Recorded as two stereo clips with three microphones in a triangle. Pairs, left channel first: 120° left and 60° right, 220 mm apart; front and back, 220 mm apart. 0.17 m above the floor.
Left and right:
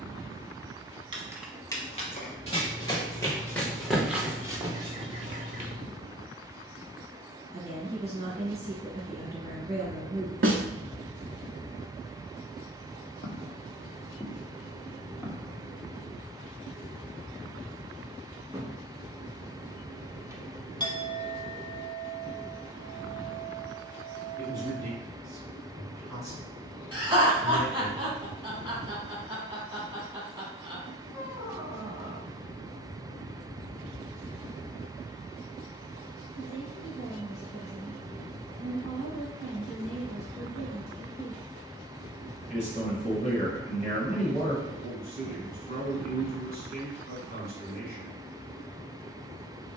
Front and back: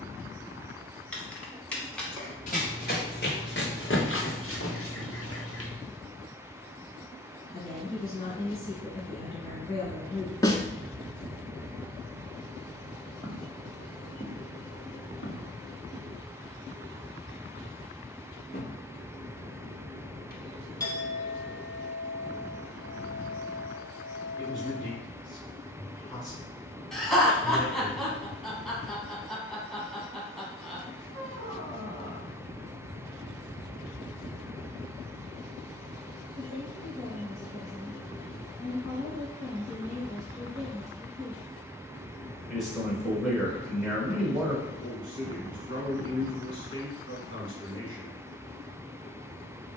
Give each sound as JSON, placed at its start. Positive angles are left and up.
{"t": 1.1, "sound": "keys jangling", "azimuth_deg": -80, "distance_m": 0.9}
{"t": 2.5, "sound": "running footsteps", "azimuth_deg": 55, "distance_m": 1.7}
{"t": 7.5, "sound": "a woman speaking", "azimuth_deg": -65, "distance_m": 1.6}
{"t": 10.4, "sound": "a snare drum", "azimuth_deg": -75, "distance_m": 0.5}
{"t": 13.2, "sound": "footsteps", "azimuth_deg": 70, "distance_m": 1.6}
{"t": 18.5, "sound": "a cupboard door", "azimuth_deg": 10, "distance_m": 0.6}
{"t": 20.8, "sound": "a clink", "azimuth_deg": 60, "distance_m": 1.0}
{"t": 24.4, "sound": "a man speaking", "azimuth_deg": 55, "distance_m": 1.8}
{"t": 26.9, "sound": "laughter", "azimuth_deg": -85, "distance_m": 1.2}
{"t": 31.1, "sound": "a squeak", "azimuth_deg": 0, "distance_m": 1.1}
{"t": 36.4, "sound": "a woman speaking", "azimuth_deg": 120, "distance_m": 1.7}
{"t": 42.5, "sound": "a man speaking", "azimuth_deg": 90, "distance_m": 1.4}
{"t": 44.7, "sound": "a man speaking", "azimuth_deg": 125, "distance_m": 1.5}